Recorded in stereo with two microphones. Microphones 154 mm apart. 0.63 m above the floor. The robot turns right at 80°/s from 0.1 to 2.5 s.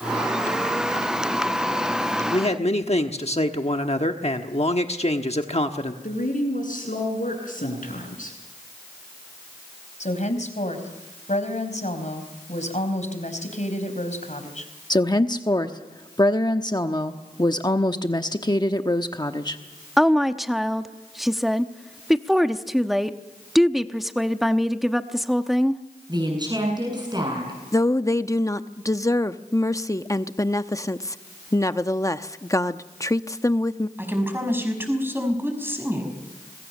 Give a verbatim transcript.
We had many things to say to one another and long exchanges of confidence. The reading was slow work sometimes. So henceforth, Brother Anselmo was almost domesticated at Rose Cottage. So henceforth, Brother Anselmo was almost domesticated at Rose Cottage. "Oh, my child," she said, "before it is too late, do be persuaded by me to give up this whole thing." The enchanted stag. Though they do not deserve mercy and beneficence, nevertheless, God treats them with... I can promise you, too, some good singing.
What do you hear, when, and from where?
2.3 s a man speaking: 35° left (ahead or behind), 1.3 m; by 5.9 s 45° left (ahead or behind), 1.3 m
6.0 s a woman speaking: 65° left (ahead or behind), 8.5 m
10.0 s a woman speaking: 55° left (ahead or behind), 4 m
14.9 s a woman speaking: 25° left (ahead or behind), 1.0 m
20.0 s a woman speaking: centre (ahead or behind), 0.9 m
26.1 s a woman speaking: 30° right (ahead or behind), 7.5 m
27.7 s a woman speaking: 20° left (ahead or behind), 0.7 m
34.0 s a woman speaking: 15° right (ahead or behind), 5.5 m